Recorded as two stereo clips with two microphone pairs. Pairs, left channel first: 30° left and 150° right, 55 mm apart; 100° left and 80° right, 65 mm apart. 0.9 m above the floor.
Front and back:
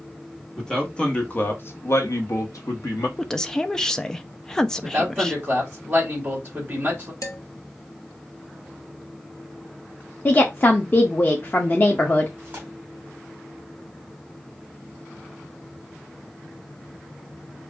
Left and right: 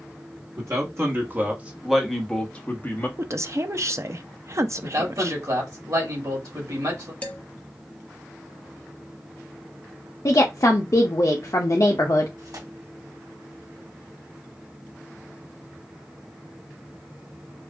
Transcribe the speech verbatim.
Without thunderclaps, lightning bolts would be much... What does Hamish say? Handsome Without Hamish. thunderclaps, lightning bolts would be much... They get some bigwig from the neighborhood.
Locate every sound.
0.6 s a man speaking: 55° right, 1.4 m; by 3.1 s 40° left, 1.5 m
3.2 s a woman speaking: 50° right, 0.5 m
4.8 s a man speaking: 95° right, 2.5 m
7.2 s a man speaking: 25° left, 1.3 m
10.2 s a woman speaking: 80° left, 0.6 m
12.4 s tearing paper: 95° right, 2.5 m